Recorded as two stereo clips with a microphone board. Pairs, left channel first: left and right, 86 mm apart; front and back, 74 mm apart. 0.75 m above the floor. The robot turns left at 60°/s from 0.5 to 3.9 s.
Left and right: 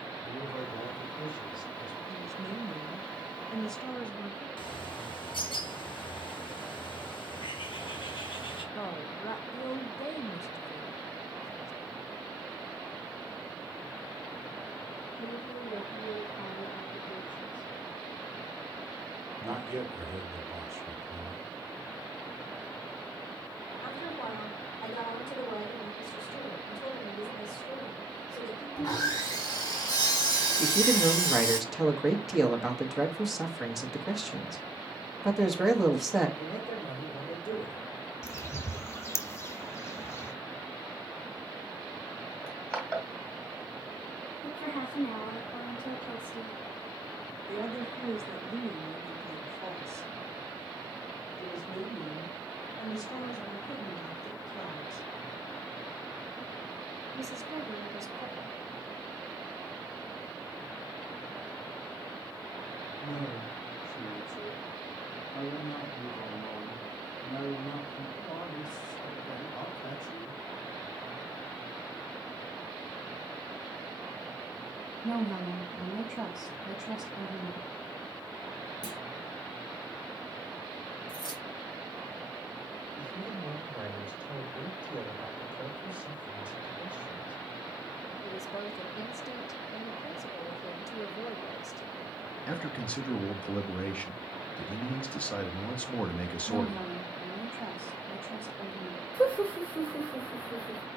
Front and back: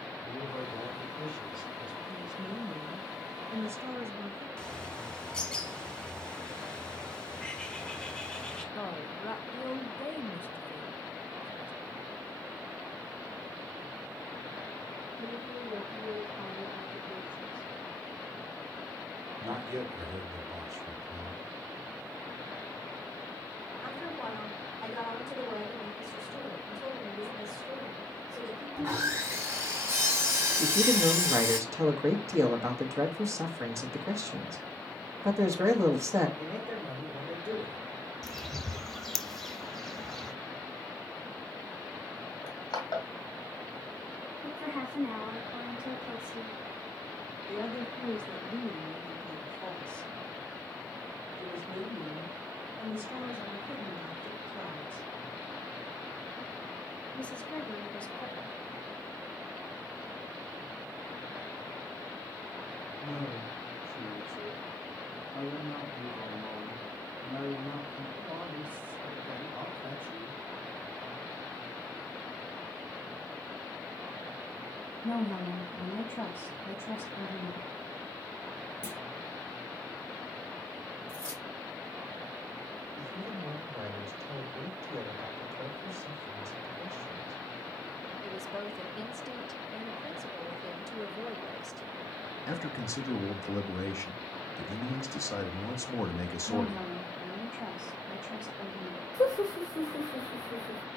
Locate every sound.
0.2 s a man speaking: 30° right, 3.5 m; by 2.0 s 120° right, 3.5 m
2.1 s a woman speaking: 95° right, 0.6 m; by 4.5 s 155° left, 0.6 m
4.6 s a bird: 75° left, 0.7 m
8.8 s a woman speaking: 50° left, 0.5 m
15.2 s a woman speaking: 70° left, 4 m
19.4 s a man speaking: 140° right, 1.2 m
23.8 s a woman speaking: 90° left, 2.5 m
28.8 s sawing: 130° left, 1.6 m
30.6 s a man speaking: 175° right, 0.9 m
36.4 s a man speaking: 105° left, 2.5 m
38.2 s a bird: 80° left, 0.6 m
42.4 s crushing: 10° left, 2 m
44.4 s a woman speaking: 105° left, 2.5 m
47.5 s a woman speaking: 65° right, 0.8 m
51.4 s a woman speaking: 125° left, 1.7 m
57.1 s a woman speaking: 65° right, 0.6 m
63.0 s a man speaking: 55° left, 2 m
68.2 s a man speaking: 120° left, 1.7 m
75.0 s a woman speaking: 10° right, 0.8 m
78.8 s a clunk: 55° left, 1.8 m
81.1 s keys jangling: 75° left, 3 m
83.0 s a man speaking: 155° right, 1.5 m
88.2 s a woman speaking: 85° left, 0.5 m
92.5 s a man speaking: 20° left, 0.7 m
96.5 s a woman speaking: 115° right, 0.9 m
99.1 s laughter: 15° left, 2 m